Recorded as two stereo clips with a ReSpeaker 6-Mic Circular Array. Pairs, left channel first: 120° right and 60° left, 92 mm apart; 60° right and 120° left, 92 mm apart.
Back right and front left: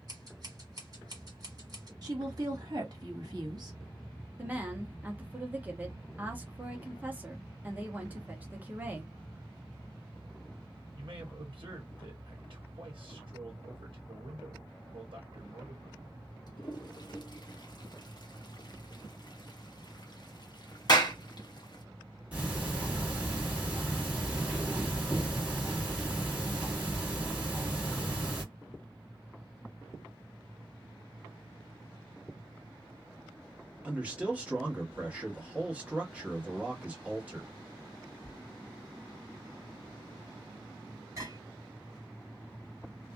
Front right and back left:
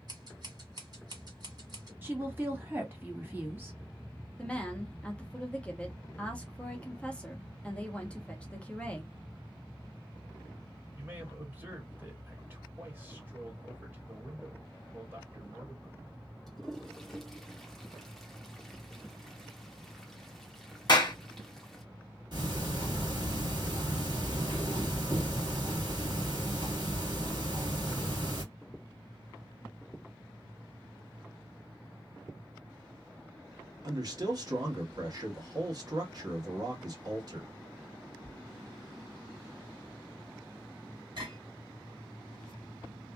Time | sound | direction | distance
0.1 | scissors | 90° left | 1.6 m
2.0 | a woman speaking | 60° left | 1.4 m
4.4 | a woman speaking | 5° left | 0.9 m
10.9 | a man speaking | 55° left | 1.0 m
16.5 | a toilet flushing | 150° right | 0.7 m
20.9 | a clap | 90° right | 1.4 m
22.3 | ticking | 130° left | 1.6 m
33.8 | a man speaking | 130° left | 1.2 m
38.2 | knocking | 110° left | 1.6 m